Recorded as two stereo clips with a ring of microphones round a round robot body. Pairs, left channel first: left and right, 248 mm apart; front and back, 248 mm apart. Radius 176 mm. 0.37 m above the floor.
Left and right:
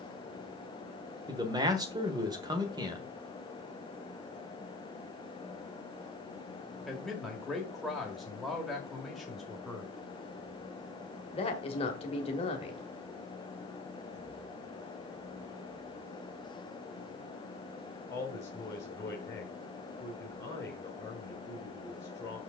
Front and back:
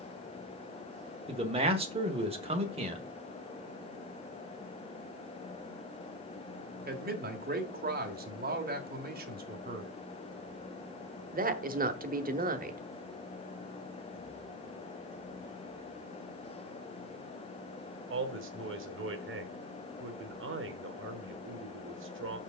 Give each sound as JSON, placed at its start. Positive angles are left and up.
{"t": 1.3, "sound": "a man speaking", "azimuth_deg": -145, "distance_m": 1.0}
{"t": 6.9, "sound": "a man speaking", "azimuth_deg": 180, "distance_m": 1.3}
{"t": 11.3, "sound": "a woman speaking", "azimuth_deg": 150, "distance_m": 1.1}
{"t": 18.1, "sound": "a man speaking", "azimuth_deg": 170, "distance_m": 1.4}